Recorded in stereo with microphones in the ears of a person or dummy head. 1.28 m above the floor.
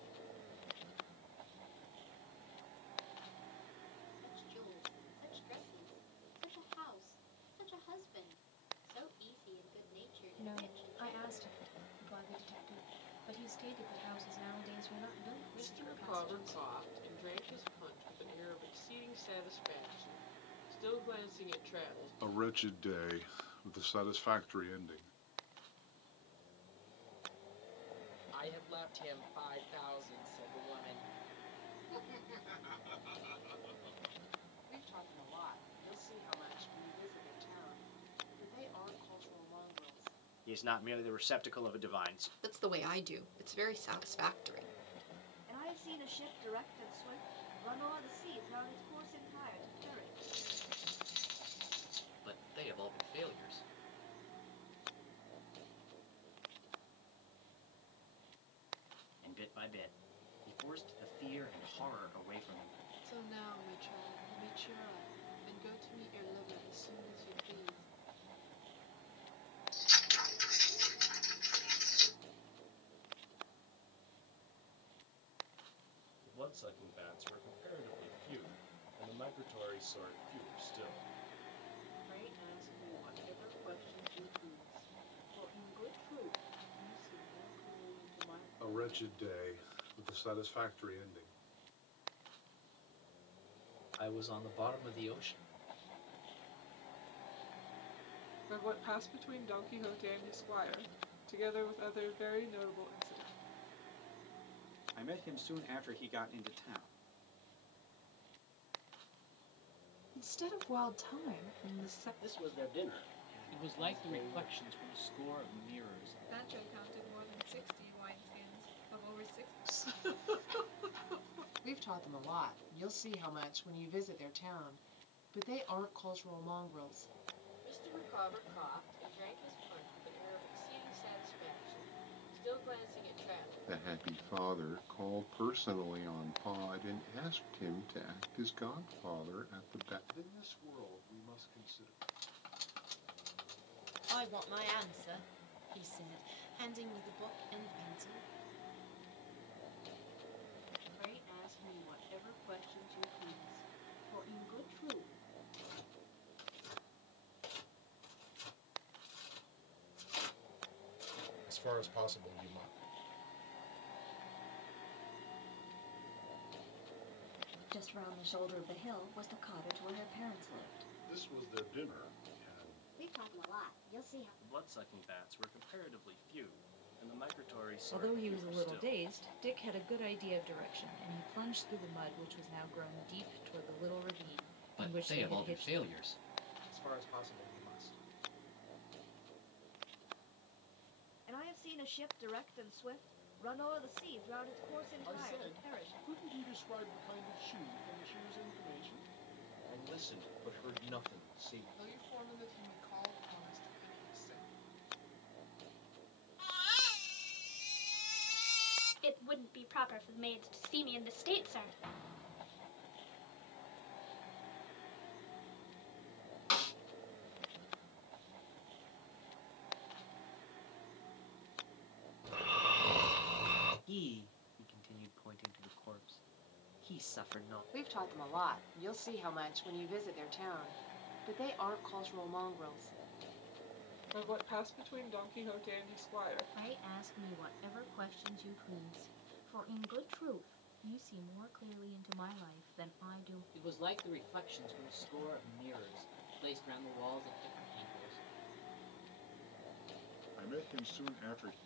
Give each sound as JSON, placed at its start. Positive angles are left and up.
{"t": 4.2, "sound": "a woman speaking", "side_deg": 75, "distance_m": 1.8}
{"t": 10.4, "sound": "a woman speaking", "side_deg": 65, "distance_m": 2.5}
{"t": 15.5, "sound": "a woman speaking", "side_deg": 80, "distance_m": 1.5}
{"t": 22.2, "sound": "a man speaking", "side_deg": 75, "distance_m": 0.6}
{"t": 28.3, "sound": "a woman speaking", "side_deg": 75, "distance_m": 1.5}
{"t": 31.9, "sound": "laughter", "side_deg": 60, "distance_m": 1.6}
{"t": 34.7, "sound": "a woman speaking", "side_deg": 60, "distance_m": 2.0}
{"t": 40.5, "sound": "a man speaking", "side_deg": 80, "distance_m": 0.8}
{"t": 42.4, "sound": "a woman speaking", "side_deg": -60, "distance_m": 0.6}
{"t": 45.5, "sound": "a woman speaking", "side_deg": -35, "distance_m": 1.0}
{"t": 50.2, "sound": "keys jangling", "side_deg": 75, "distance_m": 0.9}
{"t": 52.2, "sound": "a man speaking", "side_deg": 75, "distance_m": 2.0}
{"t": 59.2, "sound": "a man speaking", "side_deg": 80, "distance_m": 1.8}
{"t": 63.0, "sound": "a woman speaking", "side_deg": 80, "distance_m": 1.0}
{"t": 69.7, "sound": "scissors", "side_deg": 70, "distance_m": 2.0}
{"t": 76.3, "sound": "a man speaking", "side_deg": -25, "distance_m": 0.7}
{"t": 82.1, "sound": "a woman speaking", "side_deg": 70, "distance_m": 1.7}
{"t": 88.6, "sound": "a man speaking", "side_deg": 70, "distance_m": 1.7}
{"t": 94.0, "sound": "a man speaking", "side_deg": 70, "distance_m": 1.7}
{"t": 98.5, "sound": "a woman speaking", "side_deg": 70, "distance_m": 1.2}
{"t": 105.0, "sound": "a man speaking", "side_deg": -10, "distance_m": 0.6}
{"t": 110.2, "sound": "a woman speaking", "side_deg": 80, "distance_m": 1.6}
{"t": 112.2, "sound": "a man speaking", "side_deg": 50, "distance_m": 1.2}
{"t": 113.5, "sound": "a man speaking", "side_deg": 35, "distance_m": 0.5}
{"t": 116.3, "sound": "a woman speaking", "side_deg": -50, "distance_m": 0.6}
{"t": 119.7, "sound": "a giggle", "side_deg": -10, "distance_m": 0.6}
{"t": 121.6, "sound": "a woman speaking", "side_deg": 65, "distance_m": 1.1}
{"t": 127.6, "sound": "a woman speaking", "side_deg": 75, "distance_m": 2.0}
{"t": 133.7, "sound": "a man speaking", "side_deg": -10, "distance_m": 0.6}
{"t": 140.1, "sound": "a man speaking", "side_deg": 15, "distance_m": 1.3}
{"t": 142.0, "sound": "cutlery clinking", "side_deg": 50, "distance_m": 1.0}
{"t": 144.1, "sound": "a woman speaking", "side_deg": -40, "distance_m": 0.6}
{"t": 151.0, "sound": "a woman speaking", "side_deg": 60, "distance_m": 2.0}
{"t": 155.5, "sound": "tearing paper", "side_deg": 65, "distance_m": 1.5}
{"t": 161.5, "sound": "a man speaking", "side_deg": -45, "distance_m": 0.7}
{"t": 162.8, "sound": "a flute", "side_deg": 80, "distance_m": 2.0}
{"t": 167.7, "sound": "a woman speaking", "side_deg": 45, "distance_m": 1.4}
{"t": 171.1, "sound": "a man speaking", "side_deg": 60, "distance_m": 2.0}
{"t": 173.0, "sound": "a woman speaking", "side_deg": 50, "distance_m": 1.2}
{"t": 174.4, "sound": "a man speaking", "side_deg": 60, "distance_m": 0.9}
{"t": 177.9, "sound": "a woman speaking", "side_deg": -45, "distance_m": 0.5}
{"t": 184.8, "sound": "a man speaking", "side_deg": 75, "distance_m": 2.0}
{"t": 186.7, "sound": "a man speaking", "side_deg": 60, "distance_m": 1.8}
{"t": 191.3, "sound": "a woman speaking", "side_deg": 35, "distance_m": 0.7}
{"t": 195.1, "sound": "a man speaking", "side_deg": 30, "distance_m": 0.9}
{"t": 199.7, "sound": "a man speaking", "side_deg": 35, "distance_m": 1.2}
{"t": 201.8, "sound": "a woman speaking", "side_deg": 65, "distance_m": 2.5}
{"t": 206.4, "sound": "a baby crying", "side_deg": 75, "distance_m": 2.0}
{"t": 209.0, "sound": "a woman speaking", "side_deg": 75, "distance_m": 1.0}
{"t": 211.8, "sound": "an explosion", "side_deg": 5, "distance_m": 0.6}
{"t": 216.5, "sound": "a snare drum", "side_deg": 80, "distance_m": 1.8}
{"t": 222.2, "sound": "snoring", "side_deg": -15, "distance_m": 1.0}
{"t": 223.9, "sound": "a man speaking", "side_deg": 65, "distance_m": 0.7}
{"t": 227.7, "sound": "a woman speaking", "side_deg": 10, "distance_m": 0.9}
{"t": 234.1, "sound": "a woman speaking", "side_deg": 35, "distance_m": 1.2}
{"t": 236.6, "sound": "a woman speaking", "side_deg": -65, "distance_m": 0.6}
{"t": 243.5, "sound": "a man speaking", "side_deg": 75, "distance_m": 1.4}
{"t": 250.4, "sound": "a man speaking", "side_deg": 75, "distance_m": 1.7}